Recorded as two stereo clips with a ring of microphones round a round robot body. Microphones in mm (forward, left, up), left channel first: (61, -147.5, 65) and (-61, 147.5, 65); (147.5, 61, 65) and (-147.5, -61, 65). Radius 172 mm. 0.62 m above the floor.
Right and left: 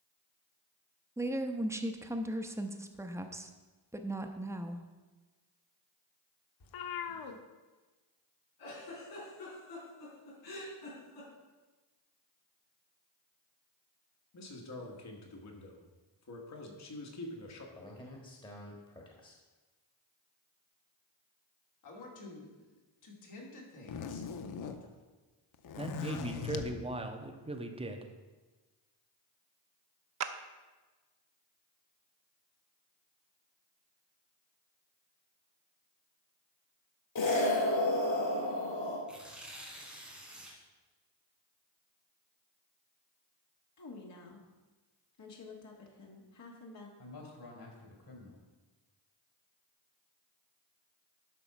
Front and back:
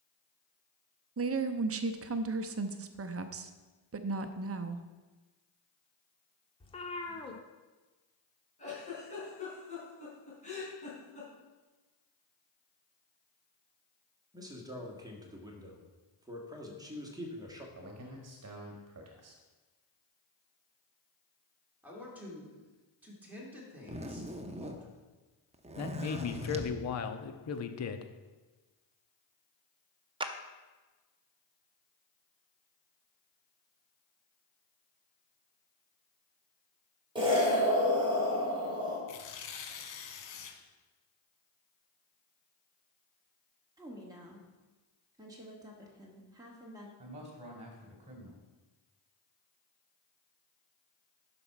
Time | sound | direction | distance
1.2 | a woman speaking | 170° right | 0.7 m
6.6 | a cat meowing | 50° right | 0.9 m
8.6 | a giggle | 45° right | 4.5 m
14.3 | a man speaking | 80° right | 1.8 m
17.8 | a man speaking | 140° right | 1.4 m
21.8 | a man speaking | 75° right | 2.5 m
23.9 | a zipper | 90° right | 0.7 m
25.8 | a man speaking | 45° left | 0.9 m
30.2 | a clap | 130° left | 0.7 m
37.1 | an explosion | 80° right | 3 m
39.1 | tearing paper | 25° left | 1.2 m
43.8 | a woman speaking | 80° right | 1.4 m
47.0 | a man speaking | 90° right | 3 m